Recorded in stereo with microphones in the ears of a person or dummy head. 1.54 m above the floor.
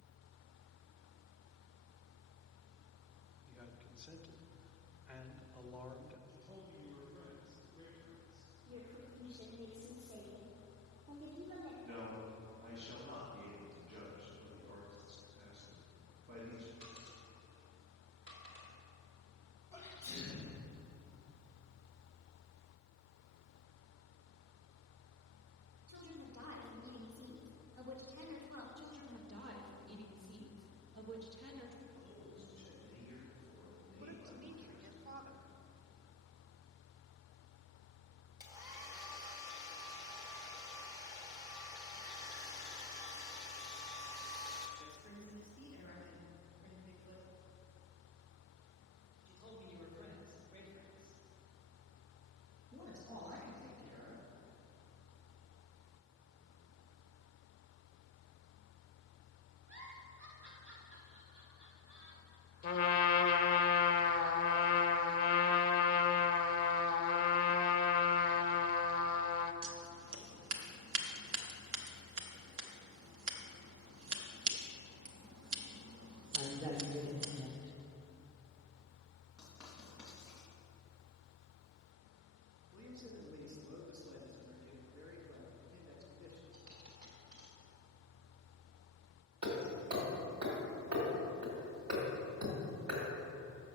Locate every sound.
3.5 s a man speaking: 5° right (ahead or behind), 0.7 m
6.3 s a man speaking: 20° right (ahead or behind), 1.4 m
8.7 s a woman speaking: 30° right (ahead or behind), 1.0 m
11.8 s a man speaking: 55° right (ahead or behind), 1.6 m
16.8 s a dropped coin: 60° right (ahead or behind), 1.7 m
19.7 s a sneeze: 30° right (ahead or behind), 3 m
25.9 s a woman speaking: 85° right, 1.8 m
28.8 s a woman speaking: 70° right (ahead or behind), 1.2 m
31.9 s a man speaking: 50° right (ahead or behind), 2 m
34.0 s a woman speaking: 45° right (ahead or behind), 0.9 m
38.4 s a hair dryer: 20° right (ahead or behind), 0.8 m
44.8 s a woman speaking: 65° right (ahead or behind), 2.5 m
49.2 s a man speaking: 40° right (ahead or behind), 2.5 m
52.7 s a man speaking: 50° right (ahead or behind), 2.5 m
59.7 s a giggle: 70° right (ahead or behind), 2.0 m
62.6 s a trumpet: 50° left (ahead or behind), 0.6 m
69.6 s scissors: 75° right (ahead or behind), 0.7 m
76.3 s a man speaking: 15° right (ahead or behind), 0.7 m
79.4 s writing: 15° right (ahead or behind), 3 m
82.7 s a man speaking: 80° right, 2.0 m
86.5 s a dropped coin: 55° right (ahead or behind), 2.0 m
89.4 s hammering: 50° right (ahead or behind), 2 m